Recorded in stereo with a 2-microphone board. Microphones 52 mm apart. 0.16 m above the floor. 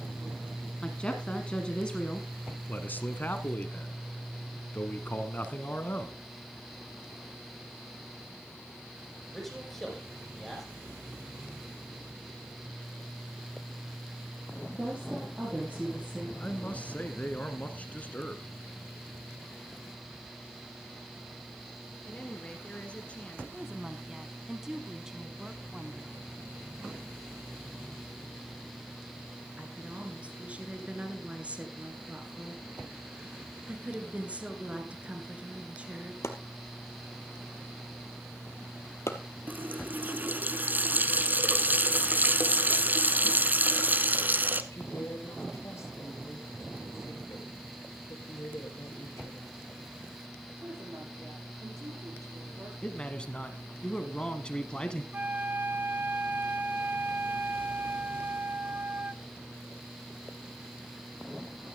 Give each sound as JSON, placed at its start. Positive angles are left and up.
{"t": 0.8, "sound": "a woman speaking", "side_deg": 20, "distance_m": 1.4}
{"t": 2.7, "sound": "a man speaking", "side_deg": 35, "distance_m": 1.2}
{"t": 9.3, "sound": "a man speaking", "side_deg": 0, "distance_m": 6.5}
{"t": 14.7, "sound": "a woman speaking", "side_deg": -25, "distance_m": 6.0}
{"t": 16.4, "sound": "a man speaking", "side_deg": 25, "distance_m": 1.5}
{"t": 22.1, "sound": "a woman speaking", "side_deg": 25, "distance_m": 1.6}
{"t": 23.5, "sound": "a woman speaking", "side_deg": -10, "distance_m": 1.0}
{"t": 29.6, "sound": "a woman speaking", "side_deg": -25, "distance_m": 2.5}
{"t": 36.2, "sound": "chopping", "side_deg": 60, "distance_m": 1.6}
{"t": 39.5, "sound": "a running tap", "side_deg": -35, "distance_m": 1.0}
{"t": 44.7, "sound": "a woman speaking", "side_deg": 65, "distance_m": 3.5}
{"t": 50.6, "sound": "a woman speaking", "side_deg": -80, "distance_m": 7.5}
{"t": 52.8, "sound": "a man speaking", "side_deg": 20, "distance_m": 1.3}
{"t": 55.1, "sound": "a flute", "side_deg": -40, "distance_m": 0.6}